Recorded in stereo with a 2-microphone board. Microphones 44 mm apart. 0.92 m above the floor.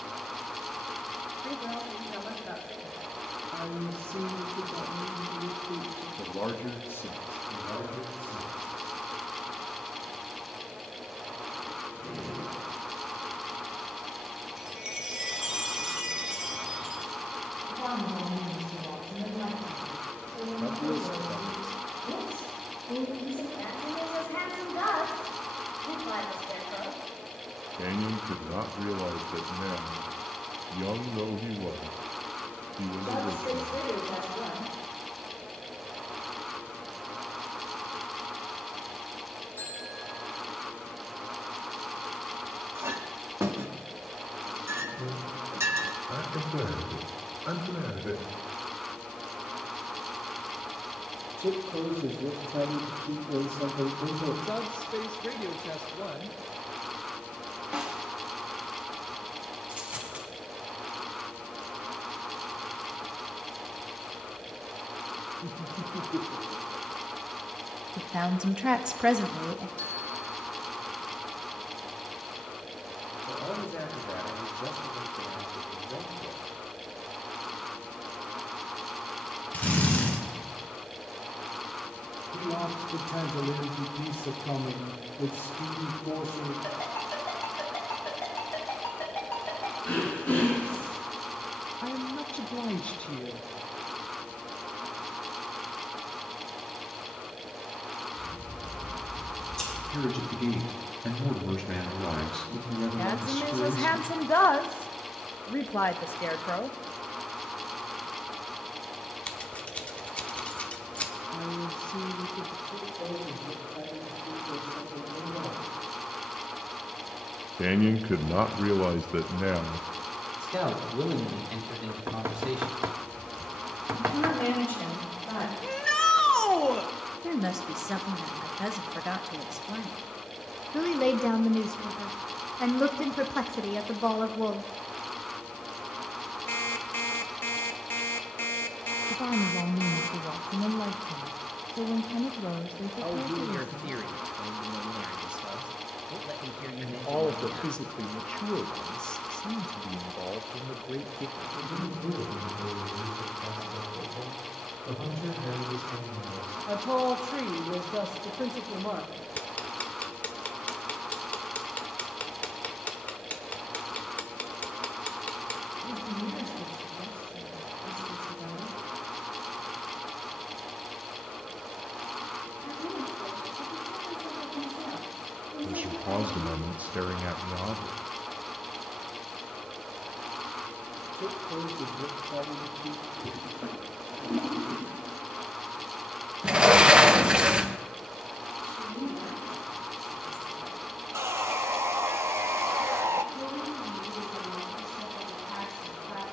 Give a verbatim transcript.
I see what that means to repeat. The larger sense. The larger sense. Douglas Douglas. Yes, and he's a cat who has as handsome ducks, replied the Scarecrow. Daniel could not realize that now, young though he was, he was a witch. Six fritters as one. Ma che puente? Antonelli. Chip closes lips tiny to keep in something into Subspace Radio Test one. He found some tracks presently. So always after that, are you just a little fanatic if you don't care? He wants the tantalum to be succumbing with speedy coursing. I am much obliged to you. Carriage at the gate, and Mortimer's man arrives, looking rather handsome like is as handsome does, replied the Scarecrow. I will see what the Chip closes lips tiny to keep in something into. Daniel could not realize that now. Scout willingly entered into conversation. I cannot manage him, but... No! There must be something that my cousin forgot to explain. Lily laid down the newspaper and looked in perplexity at the ball of wool. The farmers all knew Mister Watson and liked him, so when Kenneth rose, they prepared to listen. Oh, you and your theory, claimed the millionaire in disguise. Don't let me hear you and mention all of the yet. Physically mature ones seem to be involved in the great get-go. Forgetting clearly the go-leaders had cast about Brooklyn, the hunter held his hand most. A tall tree was thus the principal mark. It was the nearest of suggestion, Mister Sagani. At minute pitch, he could certainly say that himself. Mercer paused a moment, staring at me oddly. Chip closed his lips tiny to keep. Tree what? Suggested Lily. Lily believed it was that a local ship overtaxed and collapsed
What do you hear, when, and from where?
1.4 s a woman speaking: 40° left (ahead or behind), 1.5 m; by 3.0 s 25° left (ahead or behind), 2.5 m
3.5 s a woman speaking: 75° right (ahead or behind), 1.8 m
6.2 s a man speaking: 60° left (ahead or behind), 1.4 m
7.5 s a man speaking: 60° left (ahead or behind), 6.5 m
12.0 s a gunshot: 5° right (ahead or behind), 4 m
14.6 s a chime: 15° right (ahead or behind), 1.6 m
17.7 s a woman speaking: centre (ahead or behind), 7 m
20.6 s a man speaking: 5° left (ahead or behind), 1.1 m
22.0 s a woman speaking: 30° left (ahead or behind), 7.5 m
23.6 s a woman speaking: 55° left (ahead or behind), 6 m
27.8 s a man speaking: 65° right (ahead or behind), 0.9 m
33.0 s a woman speaking: 65° left (ahead or behind), 3 m
39.6 s a bell: 70° left (ahead or behind), 6 m
42.8 s a clink: 85° right, 1.1 m
45.0 s a man speaking: 30° right (ahead or behind), 3 m
51.4 s a man speaking: 70° right (ahead or behind), 1.7 m
54.4 s a woman speaking: 25° left (ahead or behind), 1.0 m
57.7 s a snare drum: 15° right (ahead or behind), 1.7 m
59.7 s a dropped coin: 30° right (ahead or behind), 2.5 m
65.4 s laughter: 10° right (ahead or behind), 0.9 m
68.0 s a woman speaking: 20° right (ahead or behind), 0.9 m
69.8 s a bell: 35° left (ahead or behind), 2.5 m
73.2 s a man speaking: 60° left (ahead or behind), 1.6 m
79.5 s a drill: 45° left (ahead or behind), 3 m
82.3 s a man speaking: 65° left (ahead or behind), 2 m
86.6 s a ringtone: 65° left (ahead or behind), 5.5 m
89.8 s throat clearing: 40° left (ahead or behind), 6 m
91.8 s a woman speaking: 25° left (ahead or behind), 0.8 m
98.2 s scissors: 15° left (ahead or behind), 3.5 m
99.9 s a man speaking: 15° left (ahead or behind), 1.6 m
103.0 s a woman speaking: 55° left (ahead or behind), 0.7 m
109.3 s scissors: 30° left (ahead or behind), 1.0 m
111.3 s a woman speaking: 25° left (ahead or behind), 0.7 m
112.7 s a man speaking: 60° left (ahead or behind), 6 m
117.6 s a man speaking: 15° right (ahead or behind), 0.6 m
120.4 s a man speaking: 20° right (ahead or behind), 2 m
121.9 s knocking: 65° right (ahead or behind), 0.6 m
123.9 s a woman speaking: 55° left (ahead or behind), 5.5 m
125.6 s a shout: 20° left (ahead or behind), 0.7 m
127.2 s a woman speaking: 15° right (ahead or behind), 1.1 m
130.7 s a woman speaking: 15° left (ahead or behind), 1.0 m
136.5 s an alarm clock: 55° left (ahead or behind), 0.6 m
139.1 s a woman speaking: 50° left (ahead or behind), 0.5 m
143.0 s a man speaking: 20° right (ahead or behind), 0.8 m
146.8 s a man speaking: 20° left (ahead or behind), 0.7 m
151.4 s a man speaking: 20° left (ahead or behind), 3.5 m
156.7 s a woman speaking: 10° right (ahead or behind), 1.1 m
159.4 s ticking: 35° left (ahead or behind), 0.7 m
165.7 s a woman speaking: 25° left (ahead or behind), 4 m
172.6 s a woman speaking: 75° left (ahead or behind), 2.5 m
175.6 s a man speaking: 35° right (ahead or behind), 0.9 m
181.2 s a man speaking: 65° right (ahead or behind), 1.8 m
183.2 s a toilet flushing: 35° right (ahead or behind), 3.5 m
186.4 s a sliding door: 20° right (ahead or behind), 0.6 m
188.6 s a woman speaking: 80° left, 7 m
191.1 s sawing: 85° right, 0.6 m
193.3 s a woman speaking: 15° left (ahead or behind), 6 m